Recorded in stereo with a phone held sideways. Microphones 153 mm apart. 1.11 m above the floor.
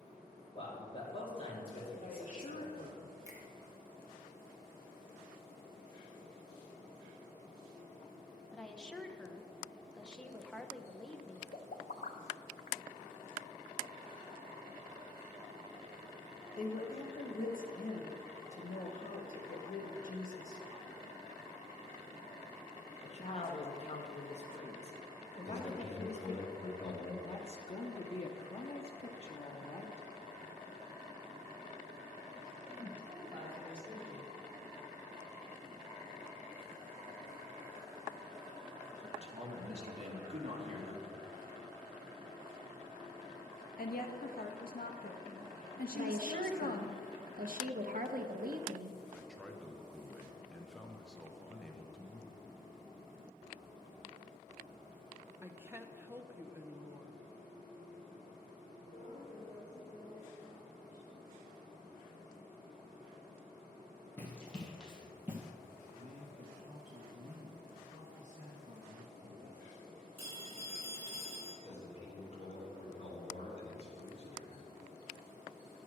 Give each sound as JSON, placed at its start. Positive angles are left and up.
{"t": 0.5, "sound": "a man speaking", "side_deg": 35, "distance_m": 3.0}
{"t": 1.9, "sound": "a woman speaking", "side_deg": 60, "distance_m": 1.9}
{"t": 3.2, "sound": "a finger snap", "side_deg": -20, "distance_m": 1.7}
{"t": 8.5, "sound": "a woman speaking", "side_deg": 5, "distance_m": 0.6}
{"t": 11.5, "sound": "a pop", "side_deg": 65, "distance_m": 0.5}
{"t": 16.6, "sound": "a woman speaking", "side_deg": 60, "distance_m": 1.2}
{"t": 23.0, "sound": "a woman speaking", "side_deg": 45, "distance_m": 1.2}
{"t": 25.4, "sound": "a man speaking", "side_deg": 50, "distance_m": 1.7}
{"t": 27.2, "sound": "a woman speaking", "side_deg": 40, "distance_m": 0.7}
{"t": 32.7, "sound": "a woman speaking", "side_deg": -40, "distance_m": 2.5}
{"t": 39.0, "sound": "a man speaking", "side_deg": -45, "distance_m": 1.5}
{"t": 43.8, "sound": "a woman speaking", "side_deg": 75, "distance_m": 0.8}
{"t": 45.9, "sound": "a woman speaking", "side_deg": -65, "distance_m": 0.8}
{"t": 49.1, "sound": "a man speaking", "side_deg": 5, "distance_m": 0.6}
{"t": 55.4, "sound": "a woman speaking", "side_deg": -15, "distance_m": 0.5}
{"t": 58.9, "sound": "a woman speaking", "side_deg": 35, "distance_m": 3.5}
{"t": 64.2, "sound": "running footsteps", "side_deg": 10, "distance_m": 2.5}
{"t": 65.7, "sound": "a man speaking", "side_deg": -55, "distance_m": 1.2}
{"t": 70.2, "sound": "a phone ringing", "side_deg": -30, "distance_m": 3.5}
{"t": 71.6, "sound": "a man speaking", "side_deg": 45, "distance_m": 3.0}